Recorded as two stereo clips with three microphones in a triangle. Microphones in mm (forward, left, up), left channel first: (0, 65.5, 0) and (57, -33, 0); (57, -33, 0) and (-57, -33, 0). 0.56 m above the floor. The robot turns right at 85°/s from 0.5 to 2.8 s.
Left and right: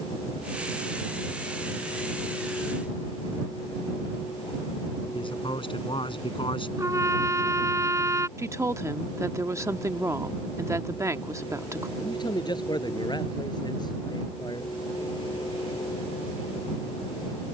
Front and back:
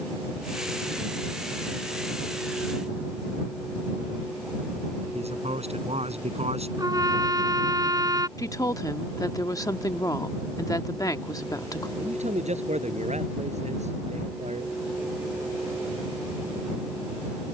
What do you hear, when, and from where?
5.1 s a man speaking: 160° left
6.8 s a trumpet: 120° right
8.4 s a woman speaking: 20° right
12.0 s a man speaking: 170° left